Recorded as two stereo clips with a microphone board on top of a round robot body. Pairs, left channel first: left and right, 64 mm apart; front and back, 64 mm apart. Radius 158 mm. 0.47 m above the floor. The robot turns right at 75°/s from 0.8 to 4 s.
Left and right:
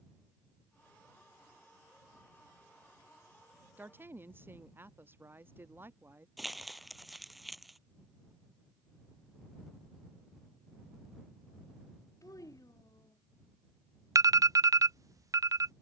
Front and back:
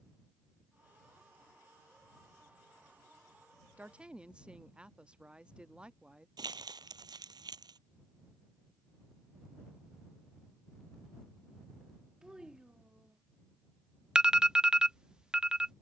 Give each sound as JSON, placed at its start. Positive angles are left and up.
{"t": 3.8, "sound": "a woman speaking", "azimuth_deg": -135}
{"t": 6.4, "sound": "crumpling", "azimuth_deg": 180}
{"t": 12.2, "sound": "a child speaking", "azimuth_deg": 105}
{"t": 14.2, "sound": "an alarm", "azimuth_deg": -105}